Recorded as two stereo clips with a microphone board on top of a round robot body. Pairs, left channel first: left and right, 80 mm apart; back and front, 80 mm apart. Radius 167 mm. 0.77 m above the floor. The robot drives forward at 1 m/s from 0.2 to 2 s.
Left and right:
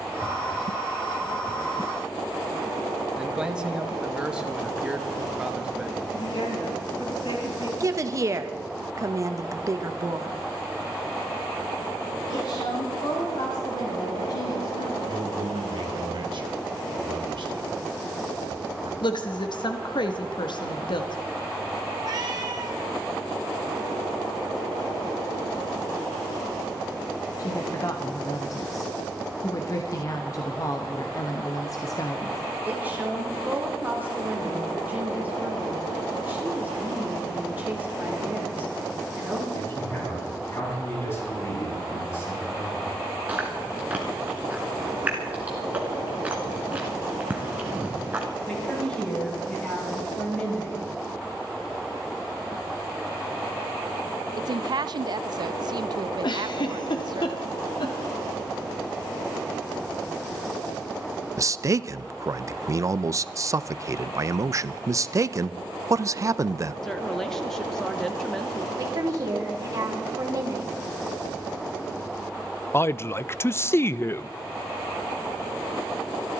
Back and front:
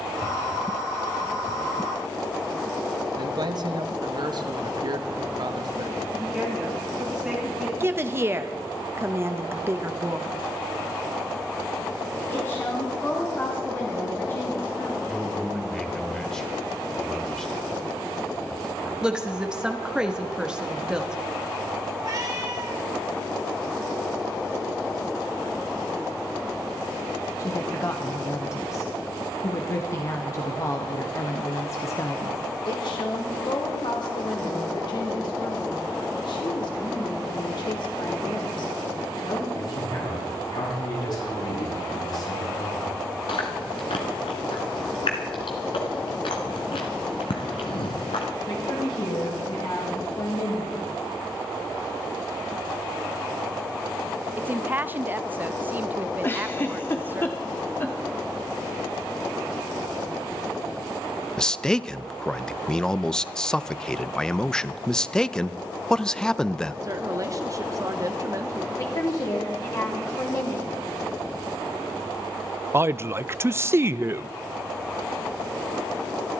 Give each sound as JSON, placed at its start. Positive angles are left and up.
{"t": 3.2, "sound": "a man speaking", "azimuth_deg": -10, "distance_m": 1.3}
{"t": 6.1, "sound": "a woman speaking", "azimuth_deg": 80, "distance_m": 8.5}
{"t": 7.8, "sound": "a woman speaking", "azimuth_deg": -50, "distance_m": 1.4}
{"t": 12.3, "sound": "a woman speaking", "azimuth_deg": 120, "distance_m": 9.0}
{"t": 15.1, "sound": "a man speaking", "azimuth_deg": -100, "distance_m": 2.5}
{"t": 19.0, "sound": "a woman speaking", "azimuth_deg": 80, "distance_m": 1.3}
{"t": 21.9, "sound": "a cat meowing", "azimuth_deg": -50, "distance_m": 2.0}
{"t": 27.4, "sound": "a woman speaking", "azimuth_deg": 130, "distance_m": 1.2}
{"t": 32.6, "sound": "a woman speaking", "azimuth_deg": -155, "distance_m": 3.5}
{"t": 39.5, "sound": "a man speaking", "azimuth_deg": 150, "distance_m": 9.0}
{"t": 43.3, "sound": "chewing", "azimuth_deg": -160, "distance_m": 1.7}
{"t": 48.5, "sound": "a woman speaking", "azimuth_deg": 165, "distance_m": 6.0}
{"t": 54.4, "sound": "a woman speaking", "azimuth_deg": -65, "distance_m": 0.6}
{"t": 56.2, "sound": "a giggle", "azimuth_deg": 115, "distance_m": 1.3}
{"t": 61.4, "sound": "a man speaking", "azimuth_deg": -100, "distance_m": 0.6}
{"t": 66.8, "sound": "a woman speaking", "azimuth_deg": 10, "distance_m": 1.2}
{"t": 68.8, "sound": "a woman speaking", "azimuth_deg": -135, "distance_m": 3.0}
{"t": 72.7, "sound": "a man speaking", "azimuth_deg": 45, "distance_m": 0.5}